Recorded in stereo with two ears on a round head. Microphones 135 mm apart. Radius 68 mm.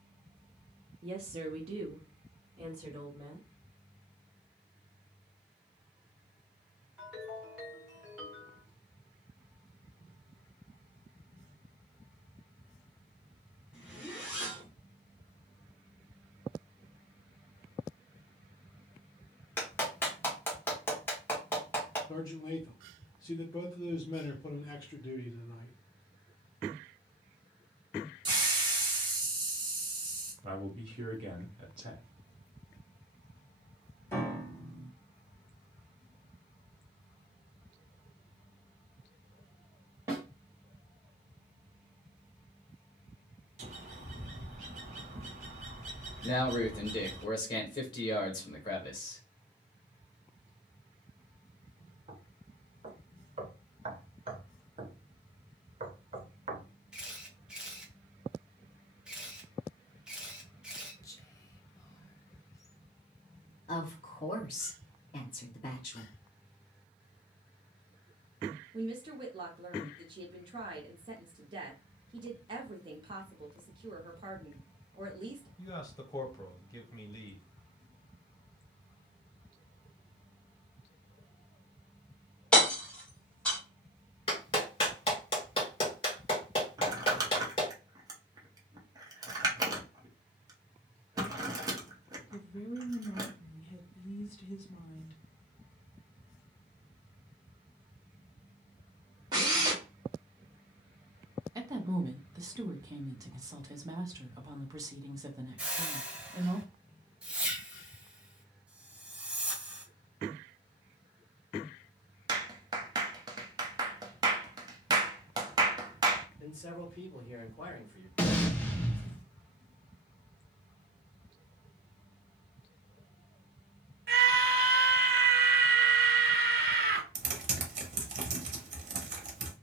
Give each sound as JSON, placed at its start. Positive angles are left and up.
{"t": 1.0, "sound": "a woman speaking", "side_deg": -35, "distance_m": 0.5}
{"t": 7.0, "sound": "a ringtone", "side_deg": -5, "distance_m": 1.8}
{"t": 13.7, "sound": "a zipper", "side_deg": -5, "distance_m": 1.5}
{"t": 19.6, "sound": "a clap", "side_deg": 15, "distance_m": 1.0}
{"t": 22.1, "sound": "a man speaking", "side_deg": 25, "distance_m": 0.7}
{"t": 28.2, "sound": "a hiss", "side_deg": -30, "distance_m": 1.1}
{"t": 30.4, "sound": "a man speaking", "side_deg": -35, "distance_m": 1.0}
{"t": 34.1, "sound": "a piano", "side_deg": 15, "distance_m": 1.6}
{"t": 40.1, "sound": "a snare drum", "side_deg": -20, "distance_m": 1.3}
{"t": 43.6, "sound": "a bird", "side_deg": -50, "distance_m": 0.8}
{"t": 46.2, "sound": "a man speaking", "side_deg": 30, "distance_m": 0.9}
{"t": 52.1, "sound": "knocking", "side_deg": -40, "distance_m": 0.6}
{"t": 56.9, "sound": "a camera shutter", "side_deg": -5, "distance_m": 0.8}
{"t": 61.0, "sound": "whispering", "side_deg": 25, "distance_m": 0.7}
{"t": 63.7, "sound": "a woman speaking", "side_deg": 40, "distance_m": 0.6}
{"t": 68.7, "sound": "a woman speaking", "side_deg": -30, "distance_m": 0.6}
{"t": 75.6, "sound": "a man speaking", "side_deg": 25, "distance_m": 0.8}
{"t": 82.5, "sound": "hammering", "side_deg": 10, "distance_m": 1.3}
{"t": 84.3, "sound": "a clap", "side_deg": 35, "distance_m": 1.6}
{"t": 86.8, "sound": "crumpling", "side_deg": -25, "distance_m": 0.8}
{"t": 92.3, "sound": "a woman speaking", "side_deg": 45, "distance_m": 1.2}
{"t": 99.3, "sound": "a drill", "side_deg": -30, "distance_m": 1.3}
{"t": 101.5, "sound": "a woman speaking", "side_deg": -25, "distance_m": 0.7}
{"t": 105.6, "sound": "a whoosh", "side_deg": -10, "distance_m": 0.7}
{"t": 112.3, "sound": "a clap", "side_deg": -30, "distance_m": 0.7}
{"t": 116.4, "sound": "a man speaking", "side_deg": 20, "distance_m": 1.5}
{"t": 118.2, "sound": "an explosion", "side_deg": 10, "distance_m": 0.8}
{"t": 124.1, "sound": "a scream", "side_deg": -80, "distance_m": 0.8}
{"t": 127.2, "sound": "typing on a keyboard", "side_deg": -50, "distance_m": 0.7}